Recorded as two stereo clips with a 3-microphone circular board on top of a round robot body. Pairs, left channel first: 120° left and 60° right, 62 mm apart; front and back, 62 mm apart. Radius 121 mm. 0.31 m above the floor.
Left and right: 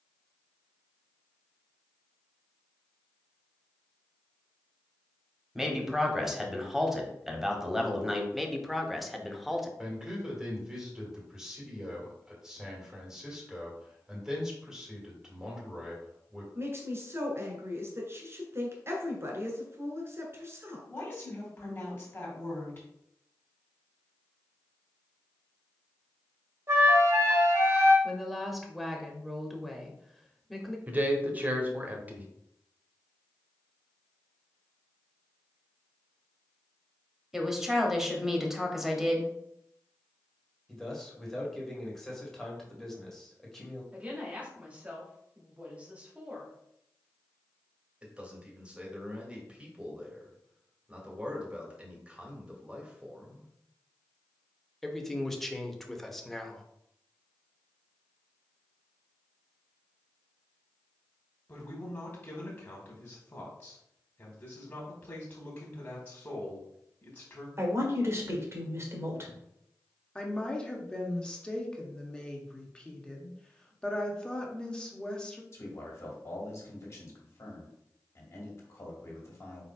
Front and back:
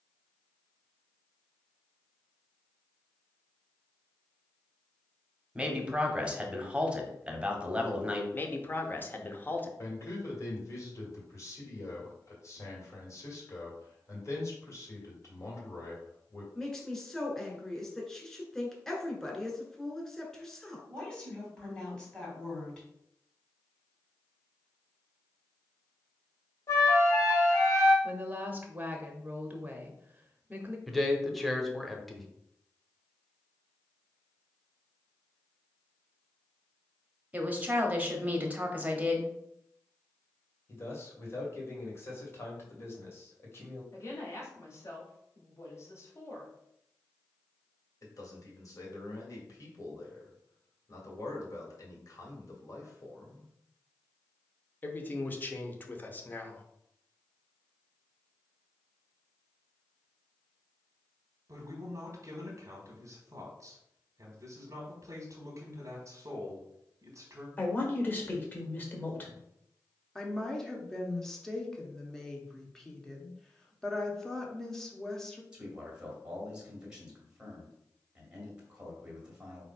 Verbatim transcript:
Maybe progress had been halted at about the level of nine. Maybe progress had been halted. Vancouver then visited the Presidio at San Francisco and thence proceeded to Monterey, where Makes me so angry is that she should think everybody is a fool except herself. Once you have pronounced that word, When the last wagon rolled away, McLean Today the chairs were empty. It was childish of me to talk as I did. He thus, without giving an excessive time to the business, accumulated again I ask myself, what is this for? It doesn't even say there are any people there. Not a word about any kind of life form. Everything was changed with us now. But we will not give an account of his thoughts, and this is not the place to look into that soul. It's tur- I want you to speak to Mister Moulton. I might have been mistaken, the maid repeated, but I thought Miss Wester. Sweetwater felt all his convictions confirmed and ended the colloquy with the file.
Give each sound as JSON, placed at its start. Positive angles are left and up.
{"t": 5.5, "sound": "a man speaking", "azimuth_deg": -135, "distance_m": 1.2}
{"t": 8.3, "sound": "a man speaking", "azimuth_deg": 30, "distance_m": 0.9}
{"t": 9.8, "sound": "a man speaking", "azimuth_deg": 20, "distance_m": 1.9}
{"t": 16.6, "sound": "a woman speaking", "azimuth_deg": -75, "distance_m": 1.7}
{"t": 20.9, "sound": "a woman speaking", "azimuth_deg": 80, "distance_m": 2.0}
{"t": 26.7, "sound": "a flute", "azimuth_deg": -20, "distance_m": 2.0}
{"t": 28.0, "sound": "a woman speaking", "azimuth_deg": -150, "distance_m": 0.9}
{"t": 30.9, "sound": "a man speaking", "azimuth_deg": -85, "distance_m": 1.1}
{"t": 37.3, "sound": "a woman speaking", "azimuth_deg": -140, "distance_m": 1.0}
{"t": 40.7, "sound": "a man speaking", "azimuth_deg": 40, "distance_m": 1.9}
{"t": 43.9, "sound": "a woman speaking", "azimuth_deg": 5, "distance_m": 1.9}
{"t": 48.0, "sound": "a man speaking", "azimuth_deg": 10, "distance_m": 1.8}
{"t": 54.8, "sound": "a man speaking", "azimuth_deg": 40, "distance_m": 1.0}
{"t": 61.5, "sound": "a man speaking", "azimuth_deg": 165, "distance_m": 1.2}
{"t": 67.6, "sound": "a man speaking", "azimuth_deg": -45, "distance_m": 1.8}
{"t": 70.2, "sound": "a woman speaking", "azimuth_deg": 75, "distance_m": 1.2}
{"t": 75.5, "sound": "a man speaking", "azimuth_deg": 110, "distance_m": 2.0}